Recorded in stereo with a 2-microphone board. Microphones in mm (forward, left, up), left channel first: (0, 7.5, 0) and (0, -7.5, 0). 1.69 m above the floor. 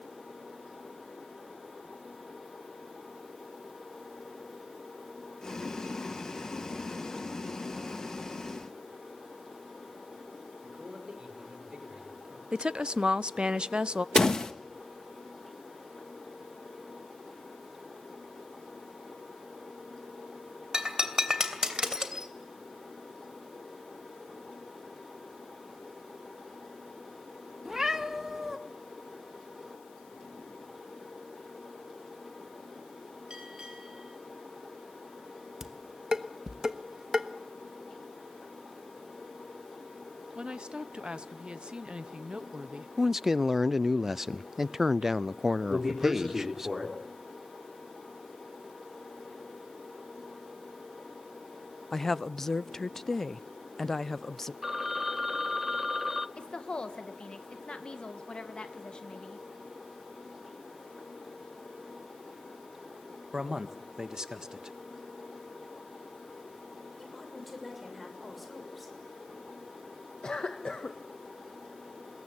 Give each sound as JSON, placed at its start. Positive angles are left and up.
{"t": 5.4, "sound": "boiling", "side_deg": 40, "distance_m": 1.0}
{"t": 10.6, "sound": "a man speaking", "side_deg": -80, "distance_m": 4.5}
{"t": 12.5, "sound": "a woman speaking", "side_deg": -70, "distance_m": 0.6}
{"t": 14.2, "sound": "a door slam", "side_deg": 45, "distance_m": 1.3}
{"t": 20.7, "sound": "breaking glass", "side_deg": -40, "distance_m": 2.5}
{"t": 27.6, "sound": "a cat meowing", "side_deg": -30, "distance_m": 1.7}
{"t": 33.3, "sound": "a bell", "side_deg": -65, "distance_m": 8.0}
{"t": 35.6, "sound": "dishes clattering", "side_deg": -30, "distance_m": 1.2}
{"t": 40.4, "sound": "a woman speaking", "side_deg": -75, "distance_m": 1.2}
{"t": 43.0, "sound": "a man speaking", "side_deg": -20, "distance_m": 0.5}
{"t": 45.7, "sound": "a man speaking", "side_deg": -15, "distance_m": 4.0}
{"t": 51.9, "sound": "a woman speaking", "side_deg": 30, "distance_m": 0.5}
{"t": 54.6, "sound": "a phone ringing", "side_deg": -15, "distance_m": 0.7}
{"t": 56.4, "sound": "a woman speaking", "side_deg": 75, "distance_m": 2.0}
{"t": 63.3, "sound": "a man speaking", "side_deg": -40, "distance_m": 1.5}
{"t": 67.0, "sound": "a woman speaking", "side_deg": 0, "distance_m": 7.0}
{"t": 70.2, "sound": "a cough", "side_deg": 80, "distance_m": 1.9}